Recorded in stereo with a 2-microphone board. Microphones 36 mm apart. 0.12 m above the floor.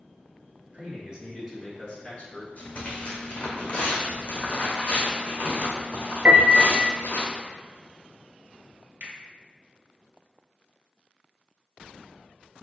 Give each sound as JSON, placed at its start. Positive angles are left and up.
{"t": 0.7, "sound": "a man speaking", "side_deg": -35, "distance_m": 1.6}
{"t": 2.6, "sound": "tearing paper", "side_deg": 45, "distance_m": 1.4}
{"t": 6.2, "sound": "a piano", "side_deg": -40, "distance_m": 0.6}
{"t": 9.0, "sound": "a finger snap", "side_deg": -45, "distance_m": 1.8}